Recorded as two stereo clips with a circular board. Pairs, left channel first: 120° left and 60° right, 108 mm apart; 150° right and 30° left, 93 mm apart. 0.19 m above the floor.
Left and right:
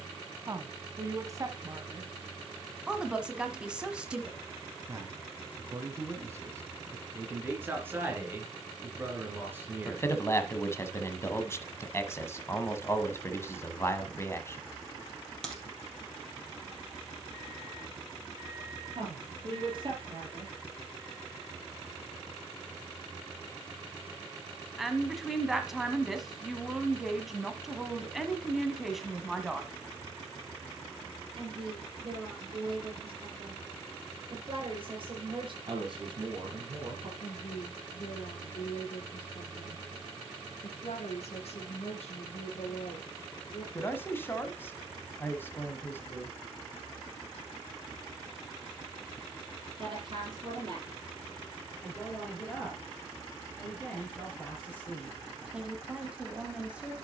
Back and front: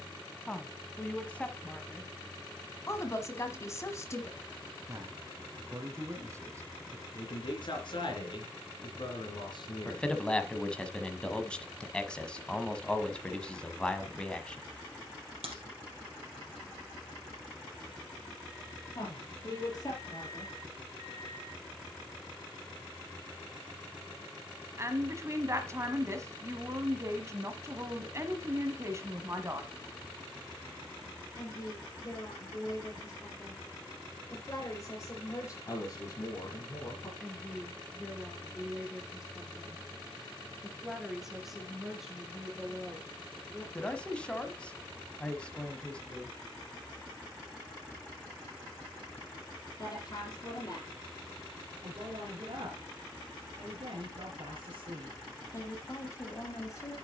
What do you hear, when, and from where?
0.5 s a woman speaking: 85° right, 1.2 m
2.9 s a woman speaking: 135° right, 1.4 m
4.9 s a man speaking: 10° right, 1.8 m
7.1 s a man speaking: 130° right, 3 m
9.8 s a man speaking: 145° left, 1.1 m
15.4 s a crack: 30° left, 3 m
18.9 s a woman speaking: 100° right, 4 m
24.8 s a woman speaking: 25° left, 1.4 m
31.4 s a woman speaking: 100° right, 4.5 m
35.7 s a man speaking: 100° right, 5.5 m
37.2 s a woman speaking: 115° left, 2.5 m
43.8 s a man speaking: 150° left, 1.2 m
49.8 s a woman speaking: 105° right, 6.5 m
51.8 s a woman speaking: 35° left, 3 m
55.5 s a woman speaking: 130° right, 1.1 m